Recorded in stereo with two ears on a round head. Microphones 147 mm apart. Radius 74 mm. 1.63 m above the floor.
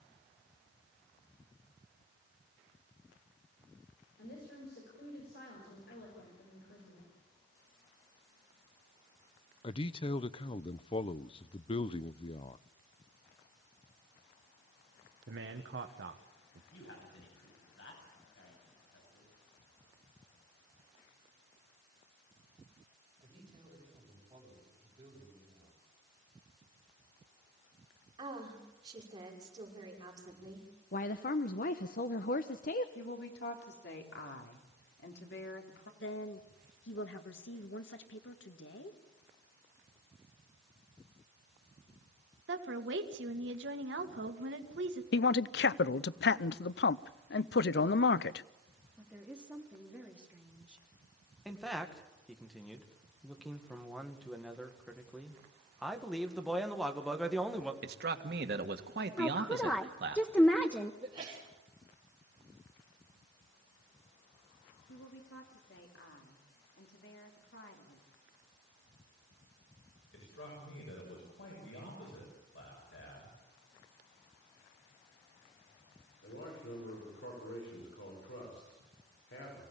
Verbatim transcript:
And this room's secluded silence was eloquent of imprisonment. A detailed account then follows of the building of the ark. The man coughed off. If you haven't any proof of that, very impressive. A detailed account follows the building of the ark. Ah, she said, still very absently. Why, the farmer's wife has sold her horse's tail. He will be taught to say I, and to bear the... Then he will have received one such paper today? Supper awaits you in the adjoining alcove when it pleases. He wanted capital to patent the pump and put it on the market. But there is something very strange. In fact, he continued, looking from one to another critically, I believe the boy and the Wogglebug are the only one. It struck me that it was quite the How opposite. Could I? Class. Just imagine. He will be taught to say I, and to bear the pride of it. It struck me that it was quite the opposite, laughed Dad. A large number of the corporations called trusts have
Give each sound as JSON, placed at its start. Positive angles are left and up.
{"t": 4.2, "sound": "a woman speaking", "side_deg": 65, "distance_m": 6.0}
{"t": 9.6, "sound": "a man speaking", "side_deg": 30, "distance_m": 0.5}
{"t": 15.3, "sound": "a man speaking", "side_deg": -80, "distance_m": 1.4}
{"t": 16.7, "sound": "a man speaking", "side_deg": 75, "distance_m": 9.0}
{"t": 23.2, "sound": "a man speaking", "side_deg": -25, "distance_m": 7.0}
{"t": 28.2, "sound": "a woman speaking", "side_deg": -25, "distance_m": 5.5}
{"t": 30.9, "sound": "a woman speaking", "side_deg": 55, "distance_m": 0.9}
{"t": 33.0, "sound": "a woman speaking", "side_deg": 70, "distance_m": 3.5}
{"t": 36.0, "sound": "a woman speaking", "side_deg": 80, "distance_m": 2.0}
{"t": 42.5, "sound": "a woman speaking", "side_deg": -75, "distance_m": 1.8}
{"t": 45.1, "sound": "a man speaking", "side_deg": 70, "distance_m": 0.6}
{"t": 49.0, "sound": "a woman speaking", "side_deg": -5, "distance_m": 3.0}
{"t": 51.5, "sound": "a man speaking", "side_deg": 0, "distance_m": 1.9}
{"t": 57.8, "sound": "a man speaking", "side_deg": -65, "distance_m": 1.6}
{"t": 59.2, "sound": "a woman speaking", "side_deg": 10, "distance_m": 1.1}
{"t": 61.0, "sound": "a sneeze", "side_deg": -30, "distance_m": 4.0}
{"t": 64.9, "sound": "a woman speaking", "side_deg": 75, "distance_m": 4.0}
{"t": 70.1, "sound": "a man speaking", "side_deg": 90, "distance_m": 7.5}
{"t": 76.2, "sound": "a man speaking", "side_deg": 80, "distance_m": 7.0}